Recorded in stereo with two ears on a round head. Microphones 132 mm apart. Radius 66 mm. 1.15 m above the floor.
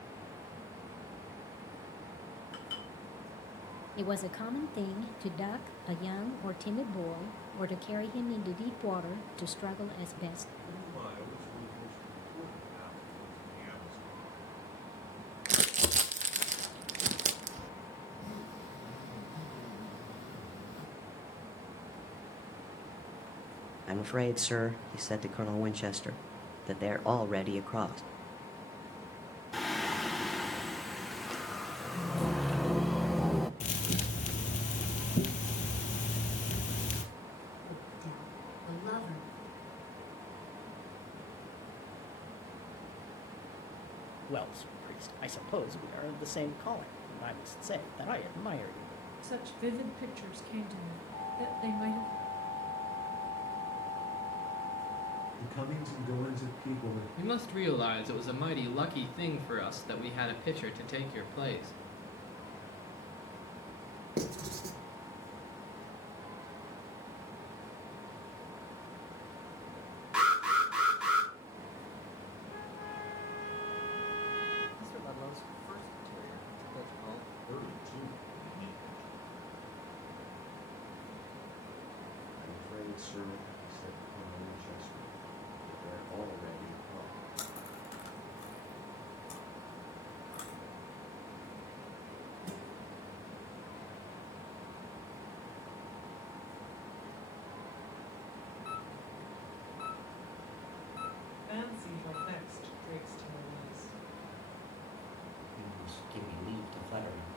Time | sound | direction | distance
2.5 | dishes clattering | 75° left (ahead or behind) | 4.5 m
4.0 | a woman speaking | 30° left (ahead or behind) | 0.6 m
10.6 | a man speaking | 10° right (ahead or behind) | 4.5 m
15.4 | crumpling | 45° right (ahead or behind) | 0.6 m
18.1 | a zipper | 45° left (ahead or behind) | 7.5 m
23.9 | a man speaking | 5° right (ahead or behind) | 0.7 m
29.5 | singing | centre (ahead or behind) | 0.7 m
33.6 | a thud | 55° left (ahead or behind) | 2 m
37.6 | a woman speaking | 85° left | 6.5 m
44.3 | a man speaking | 35° left (ahead or behind) | 0.7 m
49.2 | a woman speaking | 70° right (ahead or behind) | 1.4 m
51.1 | an alarm | 40° left (ahead or behind) | 8 m
55.4 | a man speaking | 45° left (ahead or behind) | 2 m
57.2 | a man speaking | 75° left (ahead or behind) | 1.4 m
64.2 | writing | 70° right (ahead or behind) | 1.4 m
70.1 | an alarm | 5° right (ahead or behind) | 4 m
72.5 | a trumpet | 40° left (ahead or behind) | 7.5 m
74.8 | a man speaking | 20° left (ahead or behind) | 1.5 m
77.5 | a man speaking | 50° left (ahead or behind) | 1.5 m
82.4 | a man speaking | 5° right (ahead or behind) | 4 m
87.4 | chewing | 45° left (ahead or behind) | 3.5 m
92.5 | a guitar | 70° right (ahead or behind) | 3.5 m
98.7 | a camera shutter | 65° left (ahead or behind) | 6.5 m
101.5 | a woman speaking | 40° left (ahead or behind) | 5.5 m
105.6 | a man speaking | 45° right (ahead or behind) | 4 m